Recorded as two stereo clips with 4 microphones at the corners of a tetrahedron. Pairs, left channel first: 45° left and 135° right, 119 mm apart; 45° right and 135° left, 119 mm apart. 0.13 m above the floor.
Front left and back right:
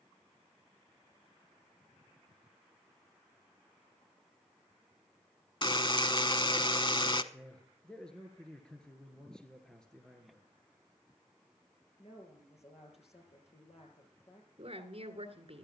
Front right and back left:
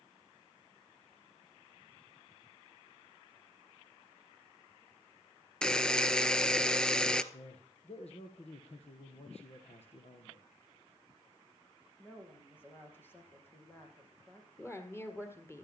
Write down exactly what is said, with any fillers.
Okay. Yeah, it's really pretty comforting once you get past behind it. No one was allowed to suffer through lack of practice. You are a mere working baby.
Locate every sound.
5.6 s a buzzer: 35° left, 0.8 m
7.3 s a man speaking: 40° right, 2.5 m
12.0 s a woman speaking: 25° left, 5 m
14.6 s a woman speaking: 110° right, 2.5 m